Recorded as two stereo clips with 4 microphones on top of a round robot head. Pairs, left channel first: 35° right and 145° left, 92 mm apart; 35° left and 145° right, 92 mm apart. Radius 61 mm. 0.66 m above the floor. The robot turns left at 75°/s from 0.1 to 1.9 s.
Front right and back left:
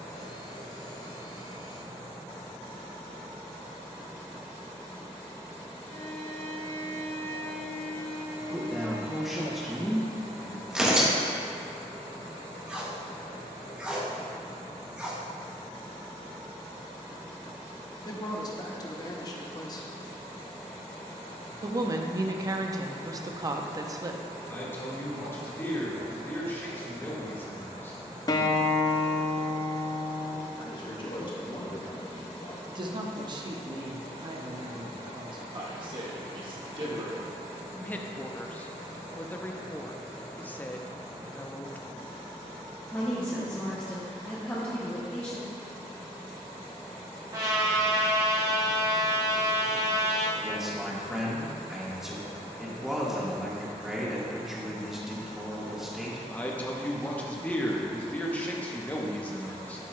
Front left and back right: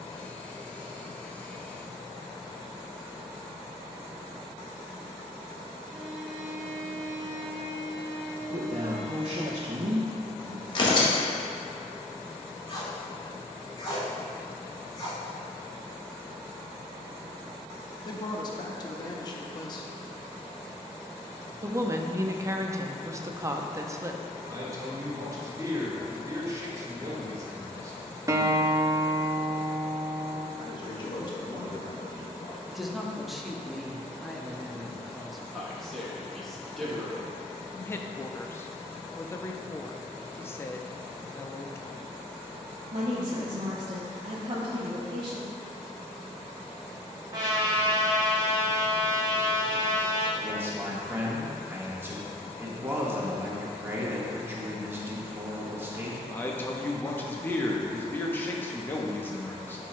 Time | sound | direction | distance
5.9 | a violin | 65° right | 1.7 m
8.5 | a man speaking | 130° right | 0.8 m
10.7 | tearing paper | 65° left | 1.3 m
12.7 | tape being pulled | 70° left | 2.5 m
18.1 | a woman speaking | 5° left | 0.8 m
21.6 | a woman speaking | 175° left | 0.6 m
24.4 | a man speaking | 100° right | 1.7 m
28.3 | a guitar | 85° right | 0.5 m
30.6 | a man speaking | straight ahead | 1.4 m
32.7 | a man speaking | 125° left | 0.8 m
35.5 | a man speaking | 120° left | 1.6 m
37.7 | a woman speaking | 15° left | 0.6 m
42.9 | a woman speaking | 105° right | 1.0 m
47.3 | a trumpet | straight behind | 1.4 m
50.4 | a man speaking | 135° right | 1.2 m
56.3 | a man speaking | 15° left | 0.7 m